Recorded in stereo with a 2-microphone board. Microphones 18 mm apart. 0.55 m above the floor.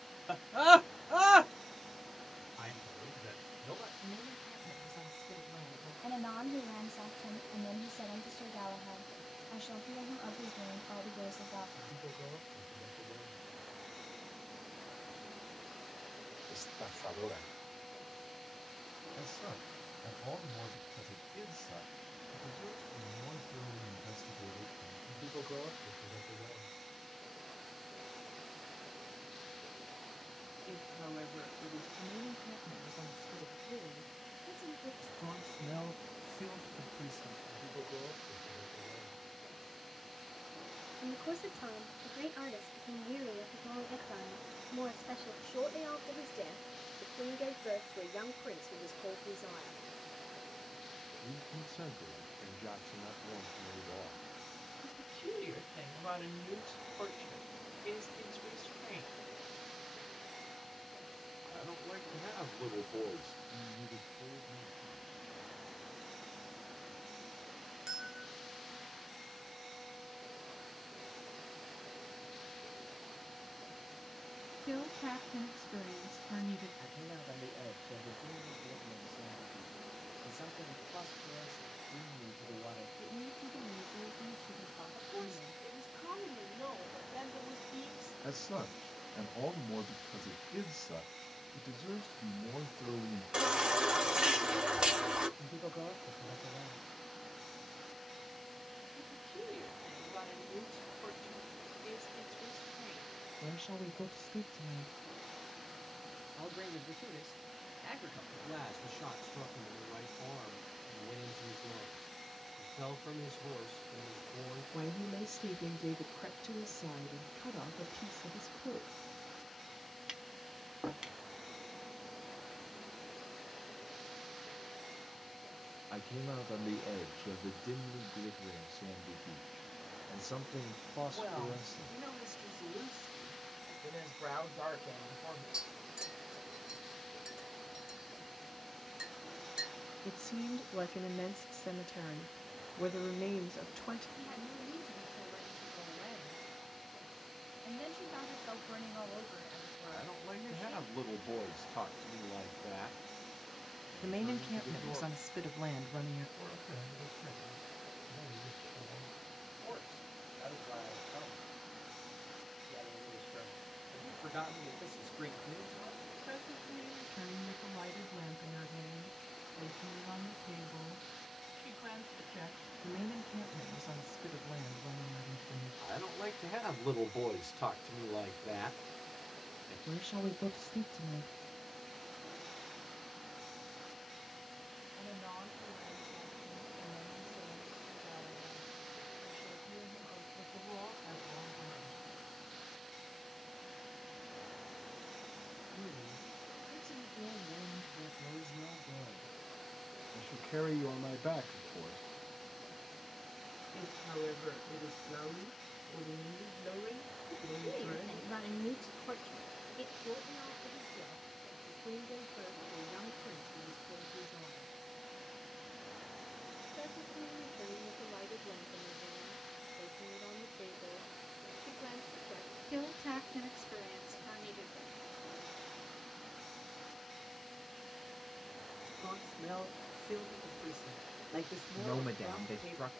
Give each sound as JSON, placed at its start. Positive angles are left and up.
{"t": 0.3, "sound": "a scream", "side_deg": 10, "distance_m": 0.7}
{"t": 2.6, "sound": "a man speaking", "side_deg": -50, "distance_m": 1.6}
{"t": 4.0, "sound": "a woman speaking", "side_deg": 40, "distance_m": 1.7}
{"t": 6.0, "sound": "a woman speaking", "side_deg": 10, "distance_m": 0.7}
{"t": 11.8, "sound": "a man speaking", "side_deg": -25, "distance_m": 1.0}
{"t": 16.5, "sound": "a man speaking", "side_deg": 15, "distance_m": 1.2}
{"t": 19.2, "sound": "a man speaking", "side_deg": 40, "distance_m": 1.4}
{"t": 25.1, "sound": "a man speaking", "side_deg": -30, "distance_m": 1.5}
{"t": 30.6, "sound": "a woman speaking", "side_deg": -45, "distance_m": 0.9}
{"t": 32.0, "sound": "a woman speaking", "side_deg": -45, "distance_m": 0.8}
{"t": 33.7, "sound": "a woman speaking", "side_deg": -35, "distance_m": 1.0}
{"t": 35.0, "sound": "a man speaking", "side_deg": 15, "distance_m": 0.9}
{"t": 37.5, "sound": "a man speaking", "side_deg": -25, "distance_m": 1.2}
{"t": 41.0, "sound": "a woman speaking", "side_deg": -40, "distance_m": 0.9}
{"t": 45.4, "sound": "a man speaking", "side_deg": 40, "distance_m": 1.0}
{"t": 51.2, "sound": "a man speaking", "side_deg": 25, "distance_m": 0.7}
{"t": 54.8, "sound": "a woman speaking", "side_deg": 45, "distance_m": 1.5}
{"t": 61.4, "sound": "a man speaking", "side_deg": -10, "distance_m": 0.9}
{"t": 63.5, "sound": "a man speaking", "side_deg": 5, "distance_m": 0.8}
{"t": 67.9, "sound": "a bell", "side_deg": -30, "distance_m": 0.9}
{"t": 74.7, "sound": "a woman speaking", "side_deg": 15, "distance_m": 0.6}
{"t": 76.8, "sound": "a man speaking", "side_deg": -10, "distance_m": 0.7}
{"t": 83.0, "sound": "a woman speaking", "side_deg": 25, "distance_m": 0.8}
{"t": 85.0, "sound": "a woman speaking", "side_deg": -35, "distance_m": 1.1}
{"t": 88.2, "sound": "a man speaking", "side_deg": 25, "distance_m": 0.8}
{"t": 93.3, "sound": "a baby crying", "side_deg": -50, "distance_m": 1.2}
{"t": 95.4, "sound": "a man speaking", "side_deg": -10, "distance_m": 0.6}
{"t": 99.0, "sound": "a woman speaking", "side_deg": 25, "distance_m": 1.1}
{"t": 103.4, "sound": "a woman speaking", "side_deg": 30, "distance_m": 0.7}
{"t": 106.3, "sound": "a man speaking", "side_deg": 0, "distance_m": 0.6}
{"t": 108.3, "sound": "a man speaking", "side_deg": 20, "distance_m": 0.9}
{"t": 114.7, "sound": "a woman speaking", "side_deg": 20, "distance_m": 1.0}
{"t": 120.1, "sound": "tapping", "side_deg": -35, "distance_m": 0.7}
{"t": 125.9, "sound": "a man speaking", "side_deg": 10, "distance_m": 0.6}
{"t": 131.1, "sound": "a woman speaking", "side_deg": -50, "distance_m": 1.5}
{"t": 133.8, "sound": "a woman speaking", "side_deg": -20, "distance_m": 1.4}
{"t": 135.5, "sound": "tapping", "side_deg": -55, "distance_m": 1.1}
{"t": 140.0, "sound": "a woman speaking", "side_deg": 40, "distance_m": 0.9}
{"t": 144.2, "sound": "a woman speaking", "side_deg": -20, "distance_m": 0.8}
{"t": 149.8, "sound": "a man speaking", "side_deg": 30, "distance_m": 0.7}
{"t": 154.0, "sound": "a woman speaking", "side_deg": -30, "distance_m": 0.9}
{"t": 156.4, "sound": "a man speaking", "side_deg": -40, "distance_m": 1.7}
{"t": 159.6, "sound": "a man speaking", "side_deg": -30, "distance_m": 1.5}
{"t": 166.3, "sound": "a woman speaking", "side_deg": -50, "distance_m": 1.7}
{"t": 172.8, "sound": "a woman speaking", "side_deg": -15, "distance_m": 0.6}
{"t": 175.8, "sound": "a man speaking", "side_deg": 10, "distance_m": 0.9}
{"t": 179.9, "sound": "a woman speaking", "side_deg": 20, "distance_m": 0.7}
{"t": 185.0, "sound": "a woman speaking", "side_deg": -40, "distance_m": 1.7}
{"t": 190.3, "sound": "a woman speaking", "side_deg": 30, "distance_m": 1.7}
{"t": 195.7, "sound": "a woman speaking", "side_deg": 45, "distance_m": 1.4}
{"t": 200.1, "sound": "a man speaking", "side_deg": 30, "distance_m": 0.7}
{"t": 203.7, "sound": "a woman speaking", "side_deg": 45, "distance_m": 1.6}
{"t": 207.3, "sound": "a woman speaking", "side_deg": 20, "distance_m": 1.0}
{"t": 209.9, "sound": "a man speaking", "side_deg": -20, "distance_m": 0.8}
{"t": 216.8, "sound": "a woman speaking", "side_deg": 35, "distance_m": 1.1}
{"t": 222.7, "sound": "a woman speaking", "side_deg": -35, "distance_m": 1.3}
{"t": 228.8, "sound": "a man speaking", "side_deg": -55, "distance_m": 1.2}
{"t": 231.8, "sound": "a man speaking", "side_deg": 20, "distance_m": 0.6}